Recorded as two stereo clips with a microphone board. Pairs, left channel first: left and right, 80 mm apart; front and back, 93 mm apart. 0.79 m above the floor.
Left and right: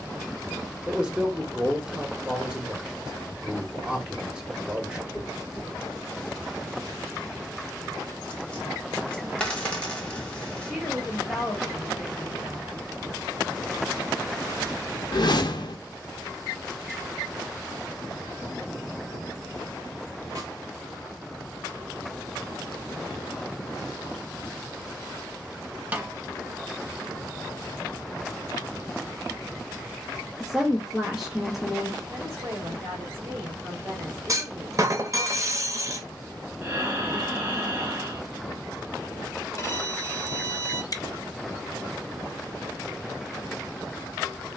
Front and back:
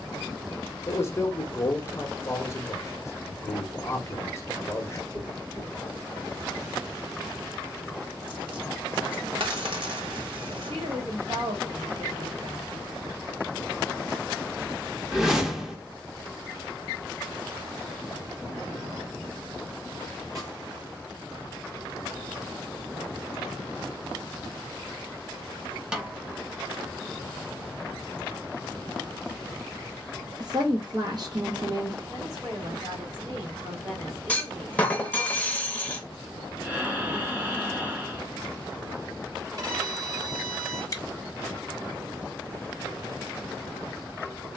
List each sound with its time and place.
0.9 s a man speaking: 20° right, 0.8 m
5.1 s a dropped coin: 170° left, 1.3 m
10.7 s a woman speaking: straight behind, 1.6 m
15.1 s a whoosh: 95° left, 0.6 m
20.4 s a snare drum: 130° right, 1.5 m
25.9 s a snare drum: 120° right, 0.6 m
30.4 s a woman speaking: 175° right, 0.7 m
32.1 s a woman speaking: 145° right, 2 m
34.3 s a clunk: 70° right, 0.7 m
36.6 s breathing: 125° right, 1.2 m
39.6 s a violin: 140° left, 1.3 m
40.9 s chewing: 50° left, 0.5 m